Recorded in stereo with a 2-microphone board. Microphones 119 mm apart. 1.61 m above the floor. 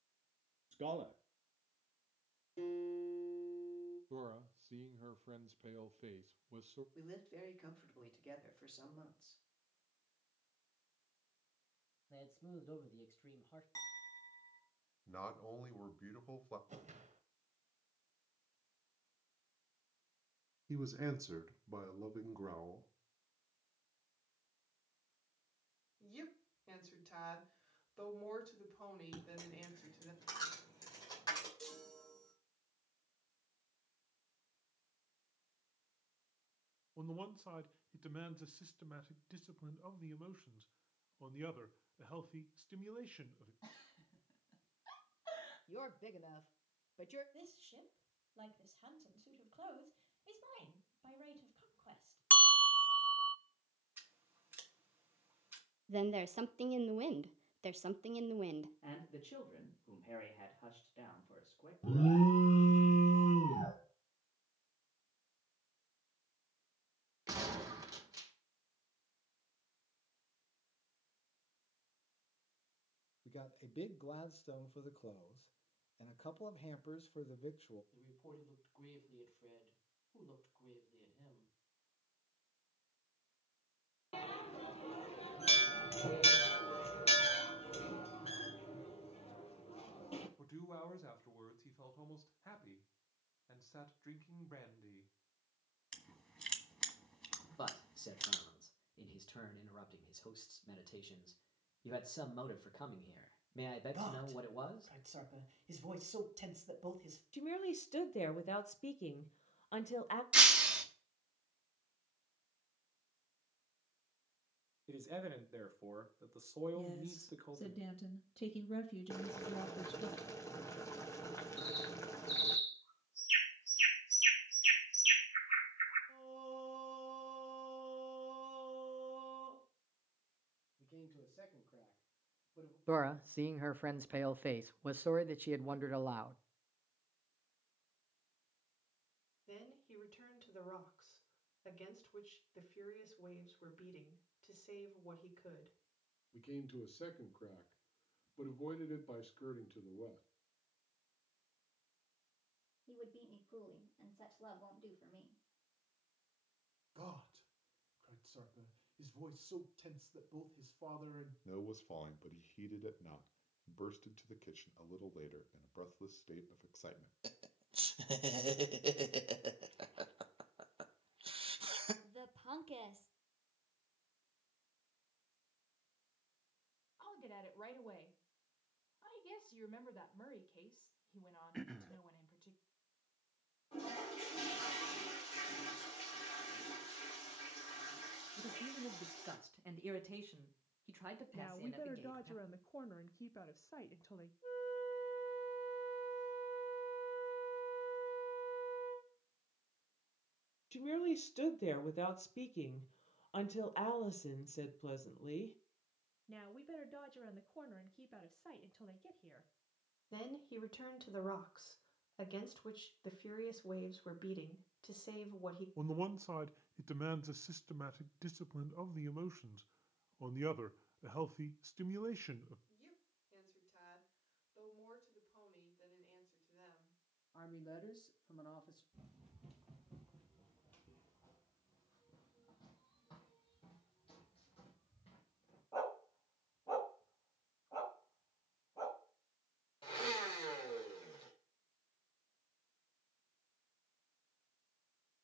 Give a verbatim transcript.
Scala. Dora, seeing her friend's pale face, was so. We lived very comfortably together for some months. They had smoothed over the extreme harsh. Not only were beautiful flowers. He was answered by a loving growl. "Yip," answered Todd, though more to the pony than in answer to them. On the one side, it demands a systematic discipline of the emotions. On the other, a healthy stimulation of it. You're big enough, but you're... This ship, like this handsome suit of clothes, is mine by right of conquest. Then there's something in the wind. There's something in the wind. And the children, whom Harry had hushed down for a square... We got a big Gladstone for the clothes, and a couple of hampers for the victual. The reporter looked gravely at Fred, who looked gravely at him. For two hours afterwards he felt almost happy, and sat drinking brandy. But, said Franz, in his turn interrupting his host's meditations, you had some motive for coming here. May I beg God, to know what it was? Cried Sarka, his voice so tense that both his... She merely stood there without speaking, until... It is evident, therefore, that the soil yes, needs to cultivate... said Danton, taking refuge in Missus Lockwood's book. We came to a second crack. But if... Dora, seeing her friend's pale face, was sorry that she had wondered aloud. Then he returned to the rocks, against which the furious waves were beating, to save what he could. We came to a second crack, but avoided it by skirting to the west. He would beat me cruelly, and such love won't do for me. God, cried Sarka, his voice so tense that both his father and... Nell was fine, but he heeded it not, and burst into the kitchen a little later in a breathless state of excitement. The punkus. I'll get at it right away. I guess you remember that Murray case, he went on, to no one in particular. With a feeling of disgust and irritation, he tried to pass now, in at the gate. Now, we better dodge around the corner and keep out of sight until they... She merely stood there without speaking, until Allison said pleasantly, "Now, we better dodge around the corner and keep out of sight until they get here." Then he returned to the rocks, against which the furious waves were beating, to save what he... On the one side, it demands a systematic discipline of the emotions. On the other, a healthy stimulation of... Yep, answered Todd, though more to the pony than in answer to them. Army letters from an officer...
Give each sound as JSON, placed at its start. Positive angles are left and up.
{"t": 0.7, "sound": "a man speaking", "side_deg": -85, "distance_m": 0.7}
{"t": 2.6, "sound": "a guitar", "side_deg": 65, "distance_m": 4.0}
{"t": 4.1, "sound": "a man speaking", "side_deg": -65, "distance_m": 0.6}
{"t": 7.0, "sound": "a man speaking", "side_deg": 5, "distance_m": 3.5}
{"t": 12.1, "sound": "a man speaking", "side_deg": 20, "distance_m": 1.5}
{"t": 13.8, "sound": "a clink", "side_deg": 25, "distance_m": 3.0}
{"t": 15.1, "sound": "a man speaking", "side_deg": 10, "distance_m": 1.2}
{"t": 16.7, "sound": "a whoosh", "side_deg": -85, "distance_m": 1.4}
{"t": 20.7, "sound": "a man speaking", "side_deg": -25, "distance_m": 0.9}
{"t": 26.0, "sound": "a woman speaking", "side_deg": 5, "distance_m": 4.0}
{"t": 29.1, "sound": "a dropped coin", "side_deg": 35, "distance_m": 3.0}
{"t": 31.6, "sound": "a chime", "side_deg": 5, "distance_m": 1.9}
{"t": 37.0, "sound": "a man speaking", "side_deg": -10, "distance_m": 1.0}
{"t": 43.6, "sound": "a giggle", "side_deg": 35, "distance_m": 2.5}
{"t": 45.7, "sound": "a woman speaking", "side_deg": 75, "distance_m": 1.0}
{"t": 47.3, "sound": "a woman speaking", "side_deg": -60, "distance_m": 2.0}
{"t": 52.3, "sound": "a bell", "side_deg": 15, "distance_m": 0.6}
{"t": 54.0, "sound": "scissors", "side_deg": -15, "distance_m": 1.5}
{"t": 55.9, "sound": "a woman speaking", "side_deg": -65, "distance_m": 0.6}
{"t": 58.8, "sound": "a man speaking", "side_deg": 70, "distance_m": 3.5}
{"t": 61.8, "sound": "an alarm", "side_deg": 70, "distance_m": 1.2}
{"t": 67.3, "sound": "a gunshot", "side_deg": -30, "distance_m": 1.7}
{"t": 73.2, "sound": "a man speaking", "side_deg": 55, "distance_m": 0.7}
{"t": 77.9, "sound": "a woman speaking", "side_deg": 65, "distance_m": 5.0}
{"t": 84.1, "sound": "a bell", "side_deg": 55, "distance_m": 1.1}
{"t": 90.4, "sound": "a man speaking", "side_deg": 25, "distance_m": 1.6}
{"t": 95.9, "sound": "crushing", "side_deg": 10, "distance_m": 1.6}
{"t": 97.6, "sound": "a man speaking", "side_deg": 40, "distance_m": 1.6}
{"t": 103.9, "sound": "a man speaking", "side_deg": -70, "distance_m": 2.0}
{"t": 107.3, "sound": "a woman speaking", "side_deg": 75, "distance_m": 0.9}
{"t": 110.3, "sound": "breaking glass", "side_deg": -10, "distance_m": 1.2}
{"t": 114.9, "sound": "a man speaking", "side_deg": -25, "distance_m": 1.4}
{"t": 116.8, "sound": "a woman speaking", "side_deg": 55, "distance_m": 1.4}
{"t": 119.1, "sound": "boiling", "side_deg": 25, "distance_m": 1.1}
{"t": 121.6, "sound": "a bird", "side_deg": 65, "distance_m": 4.5}
{"t": 126.1, "sound": "singing", "side_deg": -85, "distance_m": 0.9}
{"t": 130.8, "sound": "a man speaking", "side_deg": 20, "distance_m": 3.0}
{"t": 132.9, "sound": "a man speaking", "side_deg": -15, "distance_m": 0.5}
{"t": 139.5, "sound": "a woman speaking", "side_deg": 80, "distance_m": 3.5}
{"t": 146.3, "sound": "a man speaking", "side_deg": 60, "distance_m": 2.5}
{"t": 152.9, "sound": "a woman speaking", "side_deg": 45, "distance_m": 4.0}
{"t": 156.9, "sound": "a man speaking", "side_deg": -50, "distance_m": 1.9}
{"t": 161.4, "sound": "a man speaking", "side_deg": 75, "distance_m": 0.8}
{"t": 167.2, "sound": "laughter", "side_deg": -50, "distance_m": 0.9}
{"t": 172.0, "sound": "a woman speaking", "side_deg": -55, "distance_m": 1.0}
{"t": 177.0, "sound": "a woman speaking", "side_deg": 40, "distance_m": 2.0}
{"t": 181.5, "sound": "throat clearing", "side_deg": 5, "distance_m": 0.6}
{"t": 183.7, "sound": "a toilet flushing", "side_deg": 55, "distance_m": 4.5}
{"t": 188.4, "sound": "a man speaking", "side_deg": -20, "distance_m": 1.9}
{"t": 191.3, "sound": "a woman speaking", "side_deg": 25, "distance_m": 0.6}
{"t": 194.4, "sound": "a flute", "side_deg": 75, "distance_m": 2.5}
{"t": 200.7, "sound": "a woman speaking", "side_deg": 65, "distance_m": 1.0}
{"t": 206.3, "sound": "a woman speaking", "side_deg": 5, "distance_m": 1.2}
{"t": 210.1, "sound": "a woman speaking", "side_deg": 40, "distance_m": 1.6}
{"t": 215.8, "sound": "a man speaking", "side_deg": -25, "distance_m": 0.5}
{"t": 222.7, "sound": "a woman speaking", "side_deg": 60, "distance_m": 5.0}
{"t": 227.3, "sound": "a woman speaking", "side_deg": 40, "distance_m": 1.2}
{"t": 228.9, "sound": "running footsteps", "side_deg": -10, "distance_m": 2.5}
{"t": 235.7, "sound": "a dog barking", "side_deg": 30, "distance_m": 3.5}
{"t": 239.8, "sound": "a blender", "side_deg": 45, "distance_m": 3.5}